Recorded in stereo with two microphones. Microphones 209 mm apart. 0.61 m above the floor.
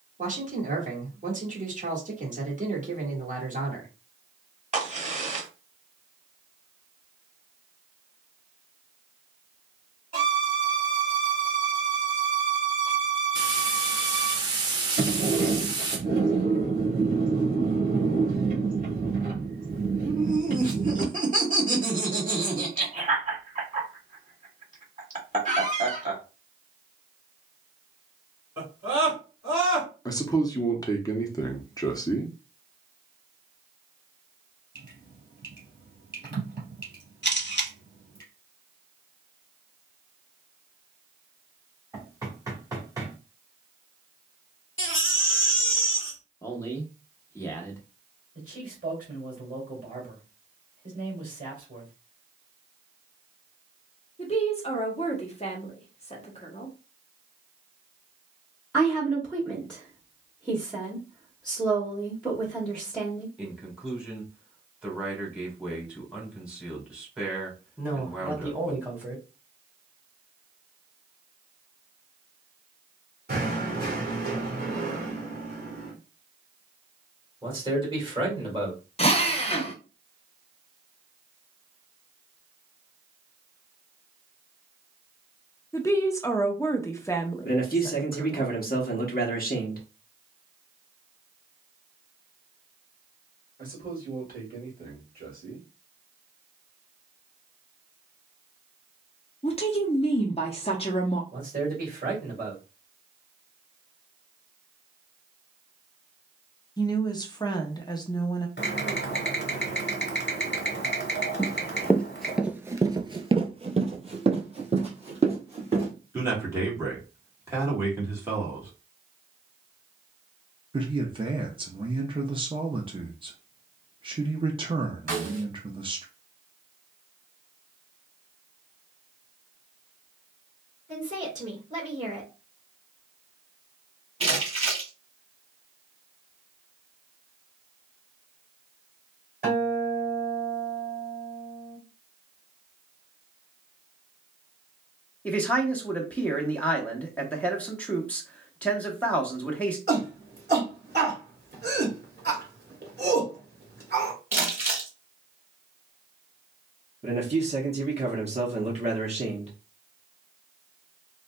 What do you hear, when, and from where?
0.2 s a man speaking: 35° right (ahead or behind), 1.6 m
4.7 s a crack: 35° right (ahead or behind), 1.0 m
10.1 s a violin: 40° right (ahead or behind), 2.5 m
13.3 s frying: 20° right (ahead or behind), 1.1 m
15.0 s a sliding door: 40° right (ahead or behind), 1.1 m
20.1 s laughter: 30° right (ahead or behind), 1.2 m
25.4 s a squeak: 35° right (ahead or behind), 1.1 m
28.6 s a scream: 15° right (ahead or behind), 2.5 m
30.1 s a man speaking: 15° left (ahead or behind), 0.7 m
34.8 s dripping: 50° right (ahead or behind), 2.5 m
37.2 s a camera shutter: 55° left (ahead or behind), 0.7 m
41.9 s knocking: 15° right (ahead or behind), 1.5 m
44.8 s a baby crying: 70° left (ahead or behind), 0.8 m
46.4 s a man speaking: 15° left (ahead or behind), 1.0 m
48.4 s a man speaking: 40° right (ahead or behind), 2.5 m
54.2 s a woman speaking: 30° left (ahead or behind), 1.0 m
58.7 s a woman speaking: 5° left (ahead or behind), 1.1 m
63.4 s a man speaking: 5° right (ahead or behind), 1.6 m
67.8 s a man speaking: 10° right (ahead or behind), 1.8 m
73.3 s knocking: 50° right (ahead or behind), 1.4 m
77.4 s a man speaking: 25° right (ahead or behind), 1.9 m
79.0 s a drill: 30° left (ahead or behind), 0.6 m
85.7 s a woman speaking: 15° left (ahead or behind), 0.7 m
87.5 s a man speaking: 45° left (ahead or behind), 0.8 m
93.6 s a man speaking: 45° right (ahead or behind), 2 m
99.4 s a woman speaking: 25° left (ahead or behind), 0.6 m
101.3 s a man speaking: 40° right (ahead or behind), 1.9 m
106.8 s a woman speaking: 20° left (ahead or behind), 0.7 m
108.6 s typing on a keyboard: 60° left (ahead or behind), 1.1 m
111.4 s running footsteps: 15° left (ahead or behind), 1.0 m; by 115.9 s 30° right (ahead or behind), 2 m
116.1 s a man speaking: 15° right (ahead or behind), 1.5 m
120.7 s a man speaking: 25° right (ahead or behind), 0.6 m
125.1 s a snare drum: 45° right (ahead or behind), 2.5 m
130.9 s a woman speaking: 35° right (ahead or behind), 2.5 m
134.2 s crumpling: 30° right (ahead or behind), 1.9 m
139.4 s a guitar: 40° right (ahead or behind), 2.5 m
145.2 s a man speaking: 5° left (ahead or behind), 0.9 m
149.9 s a shout: 50° right (ahead or behind), 2 m
154.3 s crumpling: 10° right (ahead or behind), 1.5 m
157.0 s a man speaking: 30° right (ahead or behind), 0.9 m